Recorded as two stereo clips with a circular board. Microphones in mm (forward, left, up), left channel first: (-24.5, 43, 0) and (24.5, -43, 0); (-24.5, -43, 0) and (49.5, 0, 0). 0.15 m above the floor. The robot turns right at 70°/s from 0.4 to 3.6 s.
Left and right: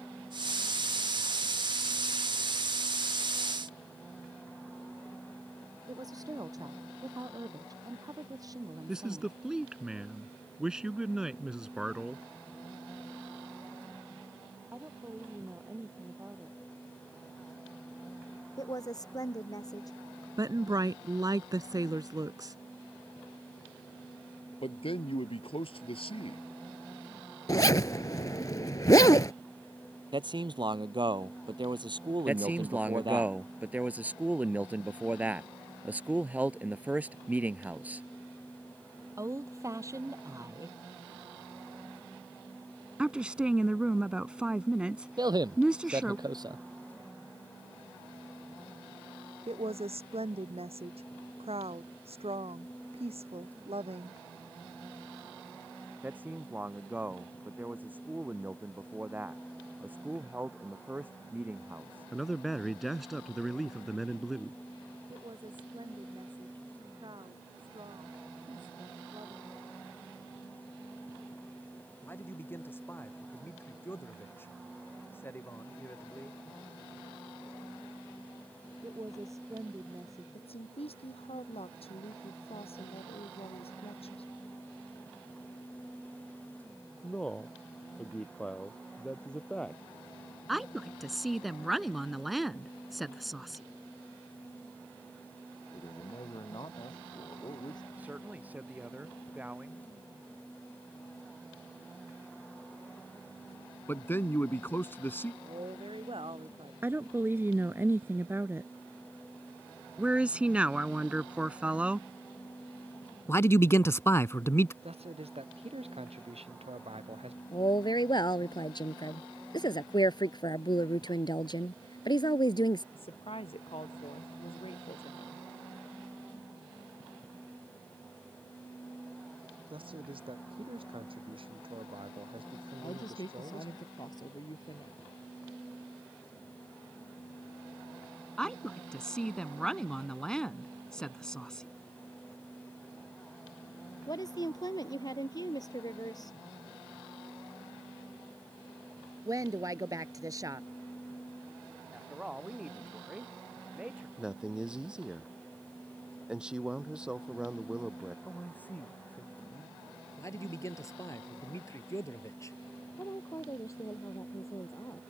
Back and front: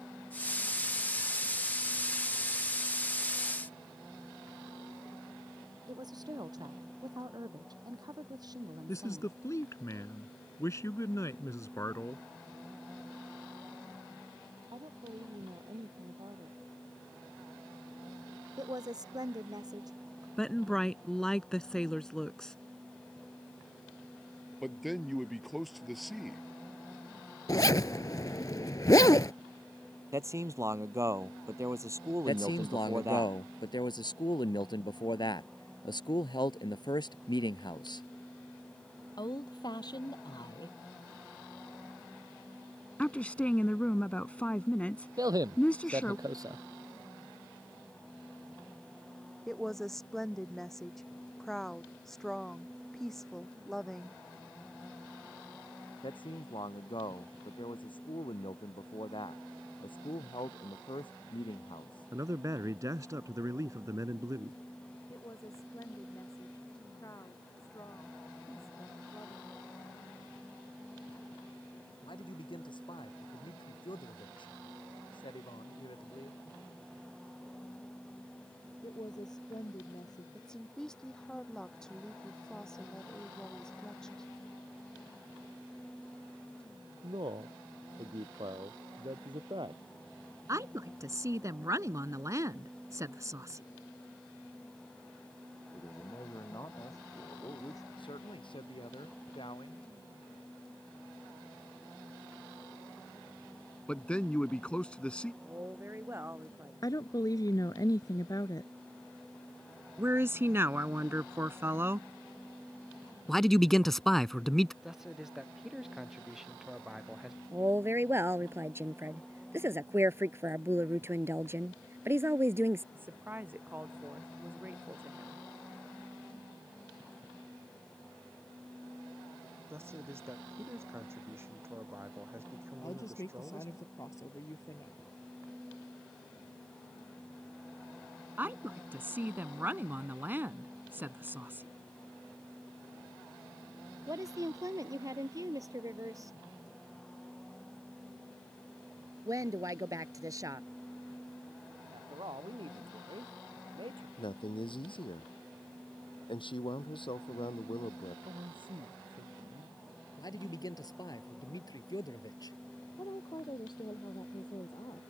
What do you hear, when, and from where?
5.9 s a woman speaking: 10° right
8.9 s a man speaking: 140° right
14.7 s a woman speaking: 5° left
18.6 s a woman speaking: 70° left
20.4 s a woman speaking: 70° right
24.6 s a man speaking: 120° left
27.5 s a zipper: 170° left
30.1 s a man speaking: 25° right
32.3 s a man speaking: 130° right
39.2 s a woman speaking: 115° right
43.0 s a woman speaking: 115° right
45.2 s a man speaking: 15° right
49.5 s a woman speaking: 65° right
56.0 s a man speaking: 130° right
62.1 s a man speaking: 30° left
65.1 s a woman speaking: 100° right
72.0 s a man speaking: 170° right
78.8 s a woman speaking: 115° right
80.3 s a woman speaking: 125° left
87.0 s a man speaking: 40° left
90.5 s a woman speaking: 30° left
95.7 s a man speaking: 165° left
98.0 s a man speaking: 135° right
103.9 s a man speaking: 150° left
105.4 s a woman speaking: 35° right
106.8 s a woman speaking: 120° right
110.0 s a woman speaking: 5° left
113.3 s a man speaking: 130° left
114.8 s a man speaking: 55° right
117.5 s a woman speaking: 85° left
122.9 s a woman speaking: 95° left
129.7 s a man speaking: 30° right
132.8 s a woman speaking: 160° left
138.4 s a woman speaking: 50° left
144.1 s a woman speaking: 75° left
149.2 s a woman speaking: 10° right
151.9 s a man speaking: 20° left
154.2 s a man speaking: 140° right
158.2 s a man speaking: 45° left
160.2 s a man speaking: 175° left
163.0 s a woman speaking: 175° left